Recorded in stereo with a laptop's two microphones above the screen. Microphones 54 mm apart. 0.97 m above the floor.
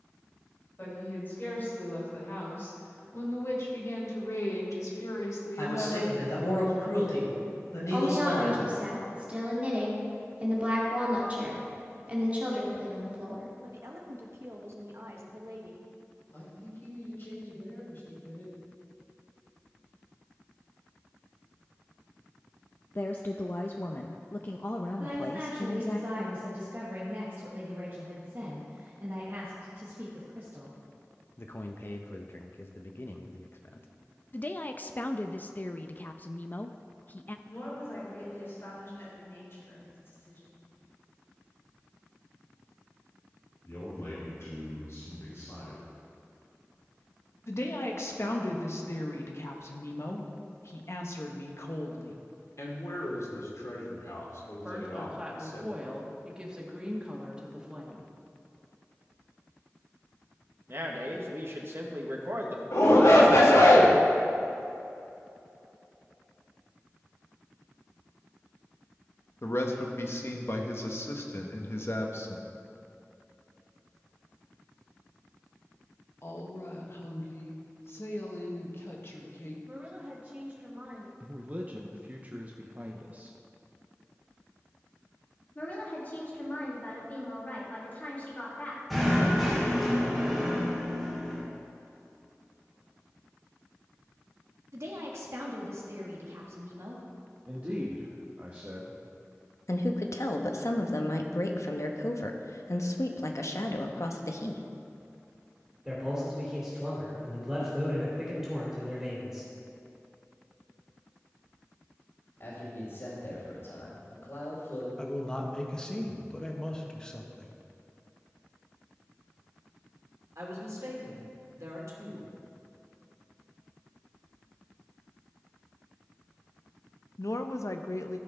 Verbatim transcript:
But he had scarcely left the house when the witch began to rage as furiously I as was ever. sickened at the horrible cruelty, the needless Only Aunt violence. Rachel sat, still and knitting, in the black walnut chair, and the children played on the floor. For the eloquent appeal was in the eyes of the lady. I think you need to change your hair, Mister Bennet. There stood the wise woman, looking all around the place. I was naturally desirous of discovering next what Lady Rachel had said, and I asked to speak with Crystal. The coin paid for the drink is the beginning of the expense. The day I expounded this theory to Captain Nemo, he asked... Nor was I greatly astonished at the nature of his decision. The old lady, too, seemed excited. The day I expounded this theory to Captain Nemo, he answered me coldly. And where is this treasure house Jose Burnt with platinum foil, it gives a green color to the flame. Nowadays, we should simply record them. Who does this say? The rest would be seen by his assistant in his absence. All right, hunky. Sail in and catch your cape. Marilla had changed her mind. In religion, the future is behind us. Marilla had changed her mind about it being all right by the time she got back. The day I expounded this theory to Captain Nemo. Indeed, I said. And who could tell but some of them might break from their covert and sweep like a shadow across the heath? Their pulses became stronger, and the blood flowed in a quickened torrent through their veins. After he had sat there for a time, a cloud floated. I will not make a scene, but I must do something. I was mistaken. There are two. Nor was I greatly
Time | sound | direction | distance
0.8 | a woman speaking | 35° left (ahead or behind) | 4 m
5.6 | a man speaking | 80° left | 4 m
7.9 | a woman speaking | 30° right (ahead or behind) | 1.9 m
13.6 | a woman speaking | 60° right (ahead or behind) | 1.4 m
16.3 | a man speaking | 45° left (ahead or behind) | 4 m
22.9 | a woman speaking | 45° left (ahead or behind) | 0.6 m
25.0 | a woman speaking | 50° right (ahead or behind) | 1.4 m
31.4 | a man speaking | 45° left (ahead or behind) | 0.7 m
34.3 | a woman speaking | 35° left (ahead or behind) | 0.5 m
37.5 | a woman speaking | 50° left (ahead or behind) | 3.5 m
43.6 | a man speaking | 70° left (ahead or behind) | 4 m
47.5 | a woman speaking | 55° left (ahead or behind) | 1.2 m
52.6 | a man speaking | 80° left | 2.5 m
54.6 | a woman speaking | 15° right (ahead or behind) | 1.9 m
60.7 | a man speaking | 50° right (ahead or behind) | 1.4 m
62.7 | a shout | 70° left (ahead or behind) | 2.0 m
69.4 | a man speaking | 55° left (ahead or behind) | 1.3 m
76.2 | a woman speaking | 50° left (ahead or behind) | 1.3 m
79.7 | a woman speaking | 35° right (ahead or behind) | 1.7 m
81.2 | a man speaking | 30° right (ahead or behind) | 0.7 m
85.5 | a woman speaking | 30° left (ahead or behind) | 2.0 m
88.9 | knocking | centre (ahead or behind) | 2.5 m
94.7 | a woman speaking | 65° right (ahead or behind) | 1.7 m
97.5 | a man speaking | 30° right (ahead or behind) | 0.9 m
99.7 | a woman speaking | 70° left (ahead or behind) | 1.0 m
105.8 | a man speaking | 10° right (ahead or behind) | 3 m
112.4 | a man speaking | 65° left (ahead or behind) | 2.5 m
115.0 | a man speaking | 15° left (ahead or behind) | 1.5 m
120.3 | a woman speaking | 70° right (ahead or behind) | 2.5 m
127.2 | a woman speaking | 70° left (ahead or behind) | 0.5 m